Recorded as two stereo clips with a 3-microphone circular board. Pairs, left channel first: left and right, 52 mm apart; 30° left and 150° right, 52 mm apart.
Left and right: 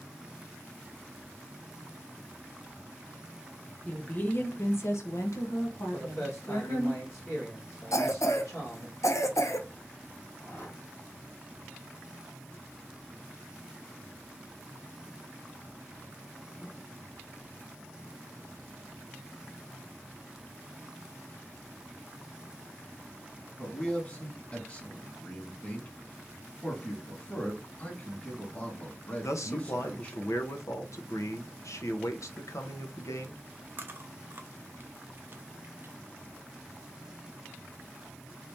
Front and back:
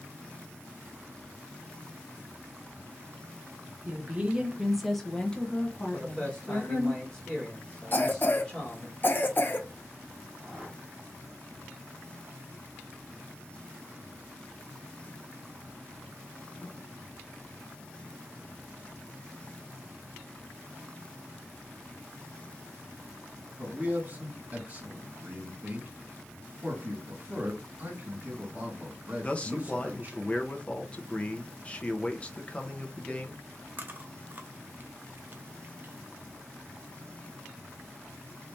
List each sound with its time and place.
3.9 s a woman speaking: 150° left, 1.0 m; by 6.9 s 65° left, 1.5 m
5.9 s a man speaking: 100° left, 1.7 m
7.9 s a cough: 80° left, 0.7 m
10.4 s a whoosh: 130° left, 2 m
16.6 s a snare drum: 75° left, 1.7 m
23.6 s a man speaking: 150° left, 1.7 m
29.2 s a man speaking: 95° left, 0.7 m
33.8 s chewing: 115° right, 0.7 m